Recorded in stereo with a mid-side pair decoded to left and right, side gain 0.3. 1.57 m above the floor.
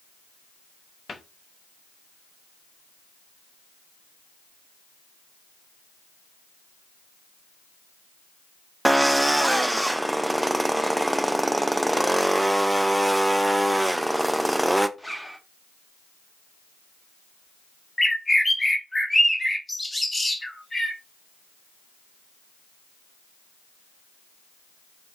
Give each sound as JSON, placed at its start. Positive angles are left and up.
{"t": 1.1, "sound": "a cupboard door", "azimuth_deg": 55, "distance_m": 0.9}
{"t": 8.8, "sound": "a drill", "azimuth_deg": -10, "distance_m": 0.6}
{"t": 15.0, "sound": "a zipper", "azimuth_deg": 5, "distance_m": 1.2}
{"t": 18.0, "sound": "a bird", "azimuth_deg": 20, "distance_m": 1.1}